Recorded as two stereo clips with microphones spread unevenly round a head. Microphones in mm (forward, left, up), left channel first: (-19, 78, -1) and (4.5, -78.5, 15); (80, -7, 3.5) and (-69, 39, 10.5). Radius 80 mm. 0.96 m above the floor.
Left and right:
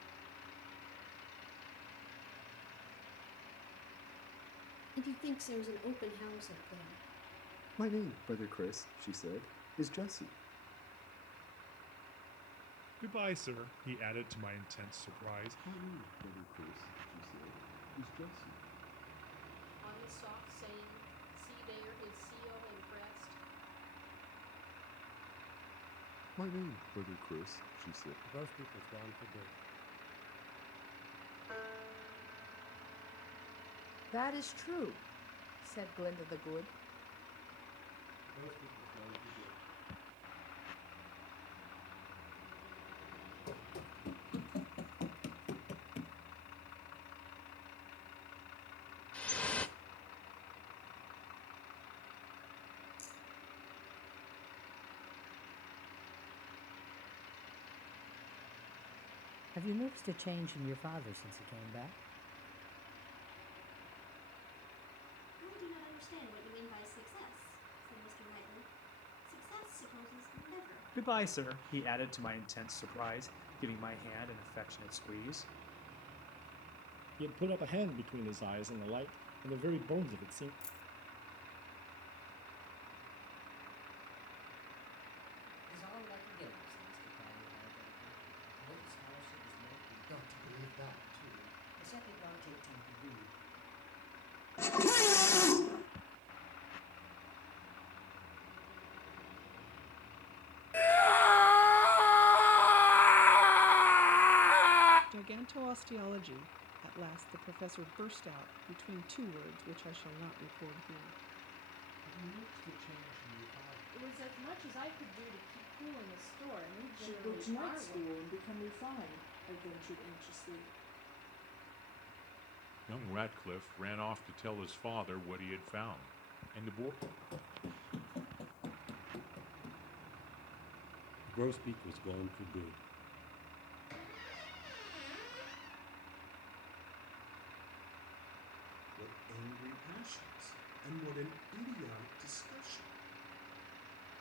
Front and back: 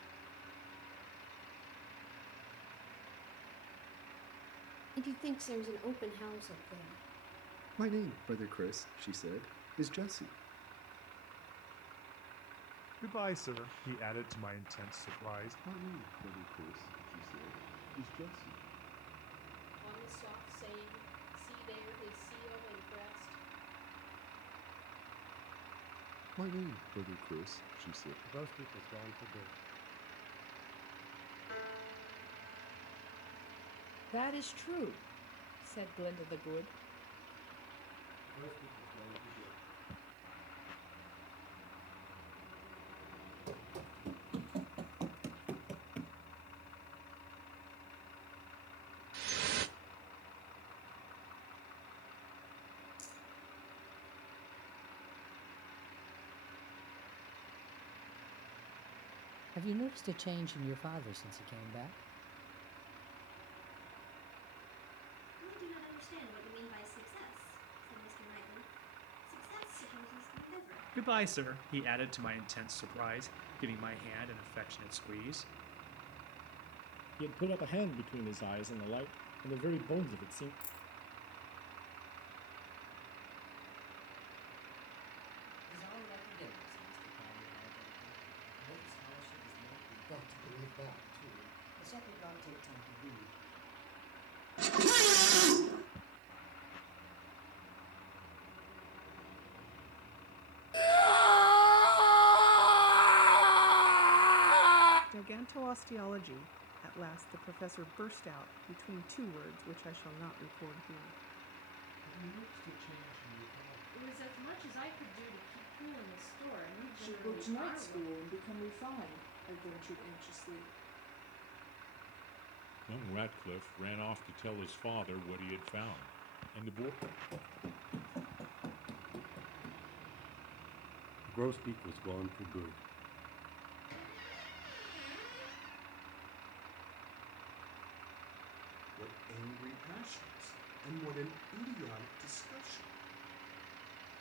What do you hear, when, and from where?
5.0 s a woman speaking: 70° left, 1.7 m; by 7.0 s 60° left, 3.5 m
7.8 s a man speaking: 170° left, 1.1 m
13.0 s a man speaking: 75° right, 0.7 m
15.7 s a man speaking: 95° left, 1.4 m
19.8 s a woman speaking: 70° right, 3.5 m
26.4 s a man speaking: 150° left, 0.6 m
28.2 s a man speaking: 55° left, 0.9 m
31.5 s a piano: straight ahead, 1.7 m
34.1 s a woman speaking: 30° left, 1.2 m
38.3 s a man speaking: 30° right, 8.5 m
43.5 s running footsteps: 130° left, 2 m; by 46.1 s 55° left, 1.1 m
49.1 s dripping: 175° right, 1.1 m
53.0 s a rattle: 20° left, 2.5 m
59.5 s a man speaking: 155° right, 0.7 m
65.4 s a woman speaking: 30° left, 9 m
71.0 s a man speaking: 165° left, 1.1 m
77.2 s a man speaking: 45° right, 0.9 m
80.6 s a dropped coin: 10° left, 0.9 m
85.7 s a man speaking: 35° left, 5 m
89.9 s a man speaking: 80° right, 3 m
91.8 s a man speaking: 50° left, 5.5 m
94.6 s a scream: 170° left, 1.3 m
100.7 s a scream: 30° left, 1.0 m
105.1 s a woman speaking: 70° right, 0.6 m
112.0 s a man speaking: 10° right, 7.5 m
113.9 s a woman speaking: 15° right, 3 m
117.0 s a woman speaking: 40° left, 3 m
122.9 s a man speaking: 10° left, 1.1 m
127.0 s running footsteps: 115° left, 0.9 m; by 129.8 s 35° left, 1.9 m
131.3 s a man speaking: 60° left, 1.5 m
133.9 s a squeak: 10° left, 3.5 m
139.0 s a man speaking: 115° right, 3.5 m